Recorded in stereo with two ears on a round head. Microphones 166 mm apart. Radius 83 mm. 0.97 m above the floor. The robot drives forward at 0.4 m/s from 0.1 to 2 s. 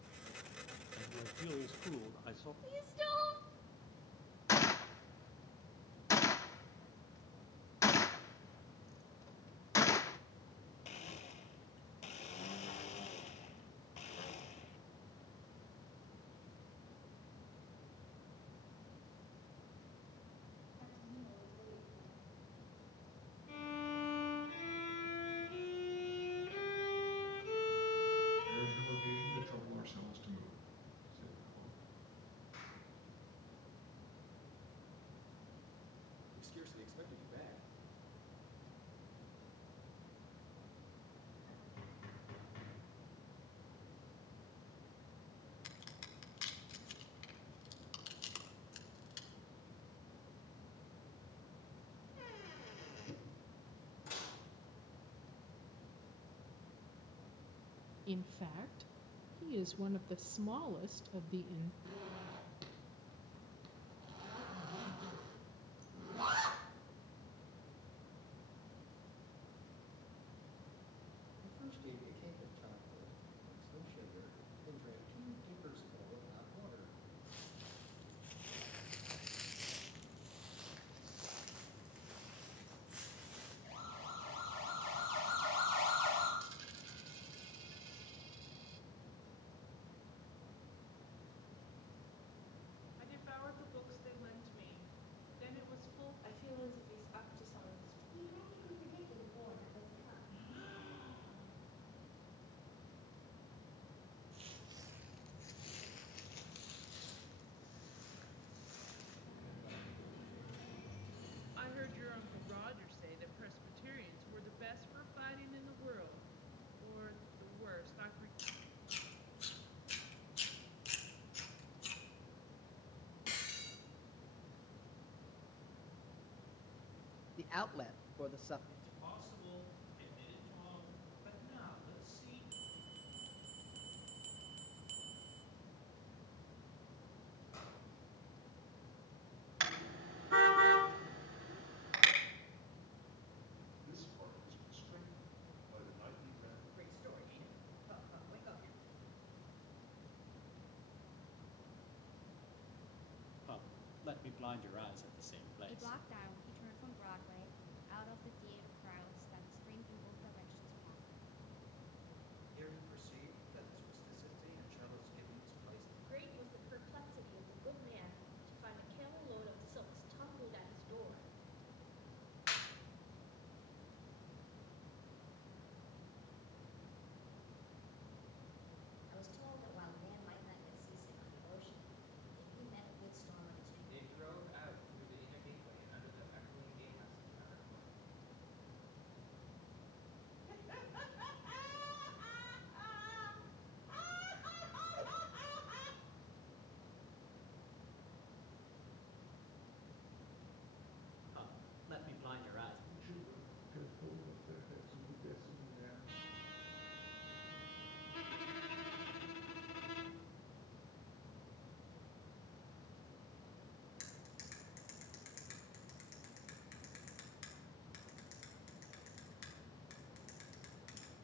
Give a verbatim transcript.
And my feelings cooled. I saw. Please don't. Scarcely expected you back. In fact, he is one of the smallest of the in At first he ate a cake of chocolate and some sugar and drank two dippers full of hot water. I devoured the books they lent me. Then it was full. I feel as if he's up to some mischief. He practically predicted the war that was to come. I heard your Uncle Roger say that Presbyterians were the best for fighting in the world. Or the worst. I forget. The outlet for the suffering. It's possible, admitted Tom, but now let's see. This part has been strengthened by the nightly rep. Great story, ain't it? Ha ha, wake up now. Well, let me blind your eyes at the same place. A block down, he turned from Broadway, out of the theater crowds that streamed in both directions past him. Here he perceived that twisticity and Charlotte's Gibbons placed. Great was the perplexity of the good man to find a camel load of silks tumbled at his door. I was told that while a man might not get seasick on the ocean, if he met a good storm on the street. They drove out through the inner gateway and under the echoing gatehouses of Powder Court. Huh. Let me blind your eyes. The children can hold up their heads with death in their hands.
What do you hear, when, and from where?
1.0 s a man speaking: 30° left (ahead or behind), 0.7 m; by 2.5 s 20° left (ahead or behind), 1.1 m
2.6 s crying: 5° right (ahead or behind), 0.8 m
4.5 s a gunshot: 15° left (ahead or behind), 0.5 m
10.8 s a blender: 35° left (ahead or behind), 0.6 m
20.8 s a woman speaking: 35° left (ahead or behind), 8.5 m
23.5 s a violin: 40° left (ahead or behind), 3.5 m
28.5 s a man speaking: 85° right, 4.5 m
32.5 s a clap: 80° left, 9.5 m
36.4 s a man speaking: 75° right (ahead or behind), 3 m
41.5 s knocking: 75° left (ahead or behind), 9.5 m
45.6 s a crack: 80° left, 2 m
52.2 s a squeak: 40° left (ahead or behind), 2 m
54.1 s dishes clattering: 55° left (ahead or behind), 10 m
58.1 s a woman speaking: 25° right (ahead or behind), 0.7 m
61.9 s a zipper: 25° right (ahead or behind), 2 m
71.4 s a man speaking: 30° right (ahead or behind), 5.5 m
77.2 s footsteps: 10° left (ahead or behind), 2 m; by 83.5 s 5° right (ahead or behind), 4.5 m
83.6 s a siren: 55° left (ahead or behind), 10 m
86.4 s a dropped coin: 75° right (ahead or behind), 1.1 m
93.0 s a woman speaking: 80° left, 3 m
96.2 s a woman speaking: 35° left (ahead or behind), 5.5 m
98.1 s a woman speaking: 40° left (ahead or behind), 8.5 m
100.3 s a gasp: 85° left, 3.5 m
104.3 s footsteps: 35° right (ahead or behind), 1.8 m; by 109.2 s 70° left (ahead or behind), 5 m
109.3 s a dropped coin: 55° left (ahead or behind), 5.5 m
111.6 s a woman speaking: 60° right (ahead or behind), 1.3 m
118.4 s chewing: 35° left (ahead or behind), 2.0 m
123.3 s breaking glass: 45° left (ahead or behind), 5 m
127.4 s a man speaking: 5° left (ahead or behind), 0.7 m
128.7 s a man speaking: 85° left, 8.5 m
132.5 s a bell: 45° right (ahead or behind), 2.0 m
137.5 s an explosion: 20° left (ahead or behind), 9 m
139.6 s a car horn: 70° right (ahead or behind), 2.5 m
143.8 s a man speaking: 35° right (ahead or behind), 6.5 m
146.8 s a man speaking: 55° right (ahead or behind), 3 m
153.4 s a man speaking: 35° left (ahead or behind), 1.7 m
155.7 s a woman speaking: 40° left (ahead or behind), 1.1 m
162.5 s a man speaking: 80° right, 5.5 m
166.0 s a woman speaking: 55° right (ahead or behind), 3.5 m
172.5 s a clap: 60° left (ahead or behind), 2.5 m
179.1 s a woman speaking: 55° left (ahead or behind), 5.5 m
183.9 s a man speaking: 40° right (ahead or behind), 9.5 m
190.5 s laughter: 10° left (ahead or behind), 7.5 m
195.0 s a whoosh: 40° right (ahead or behind), 1.8 m
201.3 s a man speaking: 85° right, 3.5 m
202.9 s a man speaking: 55° right (ahead or behind), 3 m
206.1 s a trumpet: 65° right (ahead or behind), 4.5 m
208.1 s a violin: 85° left, 1.6 m
214.0 s cutlery clinking: 60° left (ahead or behind), 5 m